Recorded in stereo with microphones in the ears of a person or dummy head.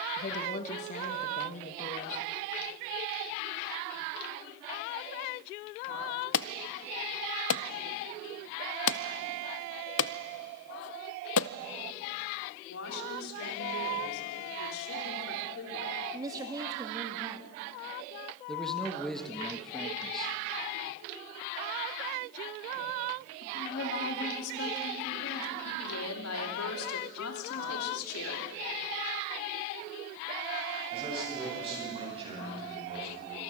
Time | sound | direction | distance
0.2 | a woman speaking | 40° left (ahead or behind) | 1.5 m
6.3 | an alarm | 70° left (ahead or behind) | 0.6 m
12.7 | a woman speaking | 85° left | 3.5 m
16.1 | a woman speaking | 20° right (ahead or behind) | 1.8 m
18.5 | a man speaking | 5° left (ahead or behind) | 1.4 m
23.4 | a woman speaking | 65° left (ahead or behind) | 3 m
25.6 | a woman speaking | 85° left | 2.5 m
30.9 | a man speaking | 30° right (ahead or behind) | 9.5 m